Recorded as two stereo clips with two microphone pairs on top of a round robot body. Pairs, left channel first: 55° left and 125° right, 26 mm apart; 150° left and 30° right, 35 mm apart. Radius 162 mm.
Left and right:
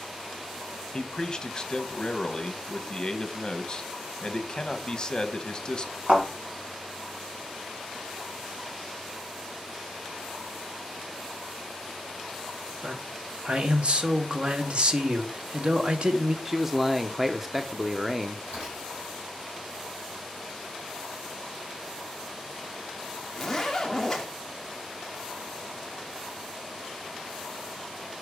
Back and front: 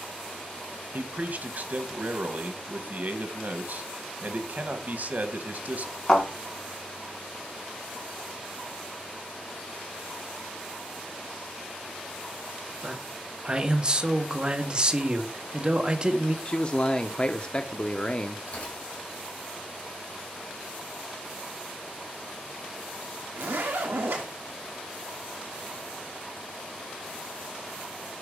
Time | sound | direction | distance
0.9 | a man speaking | straight ahead | 1.0 m
6.1 | a thud | 140° right | 3.5 m
12.8 | a man speaking | 85° right | 1.1 m
16.4 | a man speaking | 145° left | 0.7 m
18.5 | tearing paper | 170° right | 3.5 m
23.3 | a zipper | 30° right | 0.6 m